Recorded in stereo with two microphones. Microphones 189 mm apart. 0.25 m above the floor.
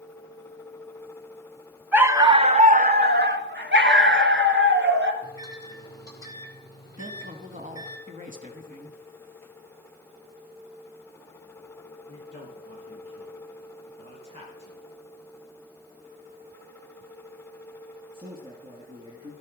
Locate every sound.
1.9 s a dog barking: 10° right (ahead or behind), 0.7 m; by 5.1 s 80° right, 1.5 m
5.2 s a microwave: 20° left (ahead or behind), 2.5 m
7.0 s a woman speaking: 45° right (ahead or behind), 1.7 m
12.1 s a man speaking: 35° right (ahead or behind), 6 m
18.1 s a man speaking: 55° right (ahead or behind), 2.5 m